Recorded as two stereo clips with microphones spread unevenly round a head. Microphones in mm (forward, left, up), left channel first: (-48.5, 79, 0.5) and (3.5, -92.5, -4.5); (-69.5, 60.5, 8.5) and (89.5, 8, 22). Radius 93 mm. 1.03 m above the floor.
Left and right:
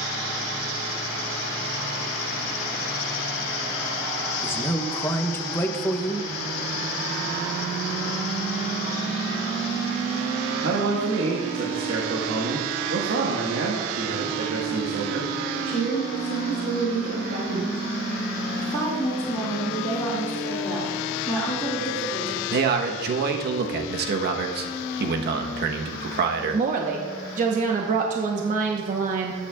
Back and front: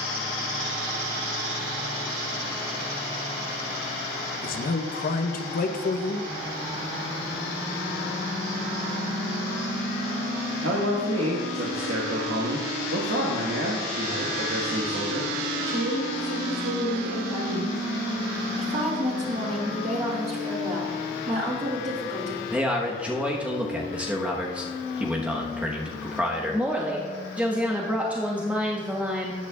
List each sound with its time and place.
4.4 s a man speaking: 175° right, 0.8 m
10.6 s a man speaking: 40° right, 1.5 m
15.7 s a woman speaking: 25° right, 4.5 m
18.6 s a woman speaking: 30° left, 2 m
22.5 s a man speaking: 105° right, 1.1 m
26.5 s a woman speaking: 105° right, 0.9 m